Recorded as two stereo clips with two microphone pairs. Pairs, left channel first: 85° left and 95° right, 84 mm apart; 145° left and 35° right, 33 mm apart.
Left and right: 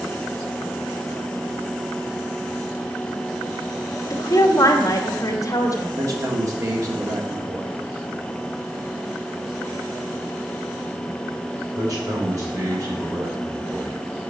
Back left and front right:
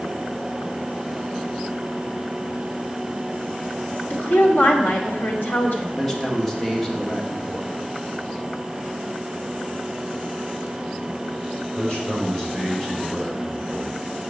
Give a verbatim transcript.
The clear limelight of her intelligence. First on the stage of the Latin Quarter. First on the stage of the Latin Quarter.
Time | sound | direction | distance
4.1 | a woman speaking | 130° left | 2 m
6.0 | a man speaking | 140° right | 2 m
11.8 | a man speaking | 145° right | 5 m